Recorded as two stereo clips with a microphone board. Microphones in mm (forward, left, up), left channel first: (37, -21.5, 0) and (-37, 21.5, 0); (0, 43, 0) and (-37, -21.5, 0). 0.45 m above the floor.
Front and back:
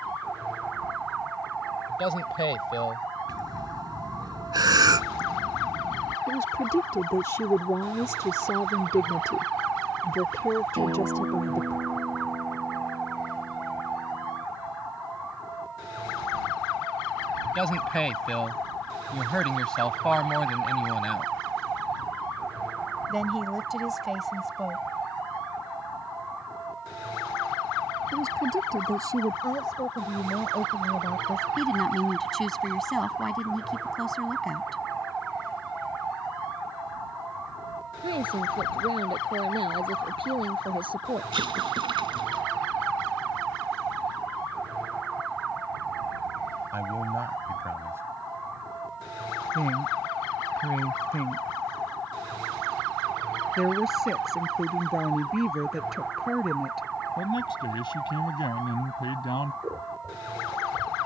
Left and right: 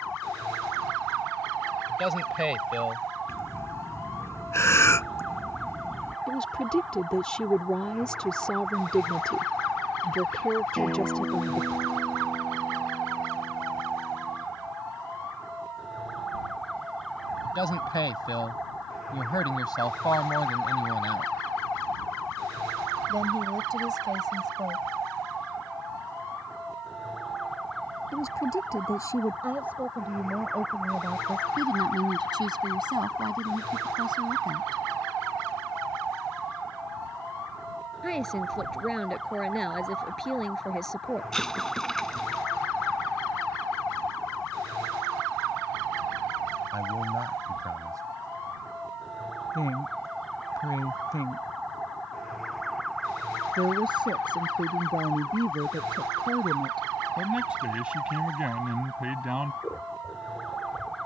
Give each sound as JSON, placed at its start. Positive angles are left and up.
{"t": 1.9, "sound": "a man speaking", "azimuth_deg": -30}
{"t": 3.3, "sound": "breathing", "azimuth_deg": 110}
{"t": 6.3, "sound": "a woman speaking", "azimuth_deg": -10}
{"t": 10.8, "sound": "a guitar", "azimuth_deg": 140}
{"t": 17.4, "sound": "a man speaking", "azimuth_deg": 50}
{"t": 23.1, "sound": "a woman speaking", "azimuth_deg": -125}
{"t": 28.1, "sound": "a woman speaking", "azimuth_deg": 105}
{"t": 29.4, "sound": "a woman speaking", "azimuth_deg": -60}
{"t": 31.6, "sound": "a woman speaking", "azimuth_deg": -120}
{"t": 38.0, "sound": "a woman speaking", "azimuth_deg": 145}
{"t": 41.3, "sound": "an explosion", "azimuth_deg": 140}
{"t": 46.7, "sound": "a man speaking", "azimuth_deg": -155}
{"t": 49.5, "sound": "a woman speaking", "azimuth_deg": 25}
{"t": 53.6, "sound": "a woman speaking", "azimuth_deg": -125}
{"t": 57.2, "sound": "a man speaking", "azimuth_deg": -45}
{"t": 59.6, "sound": "scissors", "azimuth_deg": 105}